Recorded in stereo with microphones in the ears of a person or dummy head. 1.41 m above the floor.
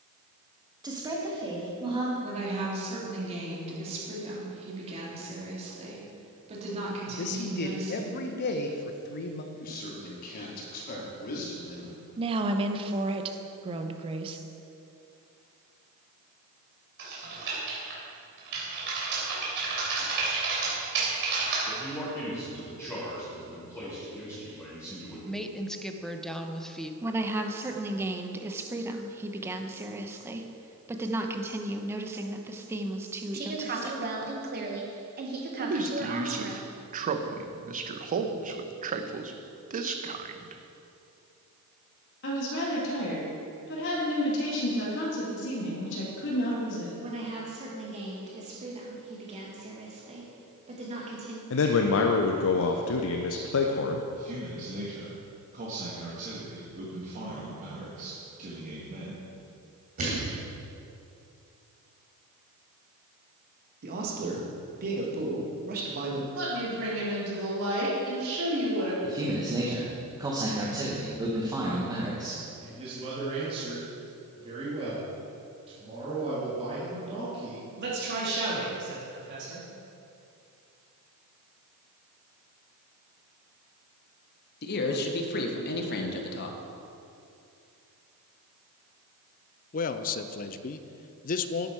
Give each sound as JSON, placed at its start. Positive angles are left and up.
{"t": 0.8, "sound": "a woman speaking", "side_deg": -20, "distance_m": 1.5}
{"t": 2.2, "sound": "a woman speaking", "side_deg": -35, "distance_m": 3.5}
{"t": 7.1, "sound": "a man speaking", "side_deg": 60, "distance_m": 0.8}
{"t": 9.5, "sound": "a man speaking", "side_deg": 50, "distance_m": 2.5}
{"t": 12.2, "sound": "a woman speaking", "side_deg": -30, "distance_m": 0.9}
{"t": 17.0, "sound": "typing on a keyboard", "side_deg": -60, "distance_m": 3.5}
{"t": 21.7, "sound": "a man speaking", "side_deg": 15, "distance_m": 4.0}
{"t": 25.3, "sound": "a woman speaking", "side_deg": 0, "distance_m": 0.8}
{"t": 27.0, "sound": "a woman speaking", "side_deg": -15, "distance_m": 0.9}
{"t": 33.3, "sound": "a woman speaking", "side_deg": -45, "distance_m": 1.4}
{"t": 35.6, "sound": "a man speaking", "side_deg": -40, "distance_m": 0.8}
{"t": 42.2, "sound": "a woman speaking", "side_deg": 60, "distance_m": 2.5}
{"t": 47.0, "sound": "a woman speaking", "side_deg": -30, "distance_m": 2.0}
{"t": 51.5, "sound": "a man speaking", "side_deg": 75, "distance_m": 0.6}
{"t": 54.1, "sound": "a man speaking", "side_deg": -45, "distance_m": 1.9}
{"t": 60.0, "sound": "a thud", "side_deg": -40, "distance_m": 2.5}
{"t": 63.8, "sound": "a man speaking", "side_deg": -45, "distance_m": 1.7}
{"t": 66.3, "sound": "a woman speaking", "side_deg": -75, "distance_m": 3.5}
{"t": 69.0, "sound": "a man speaking", "side_deg": -15, "distance_m": 1.2}
{"t": 72.6, "sound": "a man speaking", "side_deg": -35, "distance_m": 2.5}
{"t": 77.8, "sound": "a man speaking", "side_deg": -55, "distance_m": 2.0}
{"t": 84.6, "sound": "a man speaking", "side_deg": 55, "distance_m": 1.4}
{"t": 89.7, "sound": "a man speaking", "side_deg": 40, "distance_m": 0.5}